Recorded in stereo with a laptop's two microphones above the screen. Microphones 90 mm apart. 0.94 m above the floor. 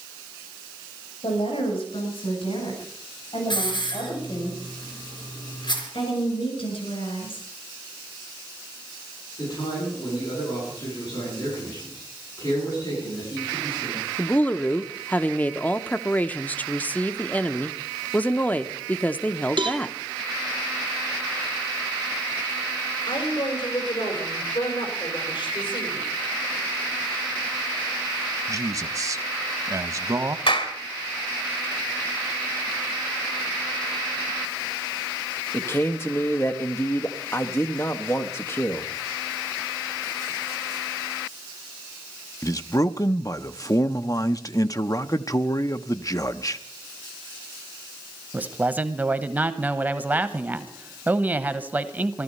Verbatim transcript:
The letter was from Sir Derek, and amongst other things, Agony leaped into her eyes. The time when the other officers resigned their commissions, care was taken that each should be sent. The Boolaroo, having made all preparations to receive the enemy, was annoyed because they held back. I'm going to look it over and burn up the rubbish this evening. Jesus, as God. It came to me that indeed I did not want to kill. It is broken by the formalized interrogatory of the judge. It was pleasant, though I did not know what I was laughing at. Only I had a slight inkling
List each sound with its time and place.
1.2 s a woman speaking: 85° left, 6.5 m; by 4.5 s 65° left (ahead or behind), 8 m
3.5 s a hiss: 60° left (ahead or behind), 4 m
5.9 s a woman speaking: 80° left, 7 m
9.4 s a man speaking: 45° left (ahead or behind), 9.5 m
14.2 s a woman speaking: 20° left (ahead or behind), 0.5 m
19.6 s a cowbell: 70° right (ahead or behind), 1.8 m
23.1 s a woman speaking: 60° left (ahead or behind), 4.5 m
28.5 s a man speaking: 40° right (ahead or behind), 0.9 m
30.5 s a clap: 80° left, 2.0 m
35.5 s a man speaking: 30° left (ahead or behind), 0.8 m
42.4 s a man speaking: 40° left (ahead or behind), 0.5 m
48.3 s a man speaking: 20° right (ahead or behind), 0.9 m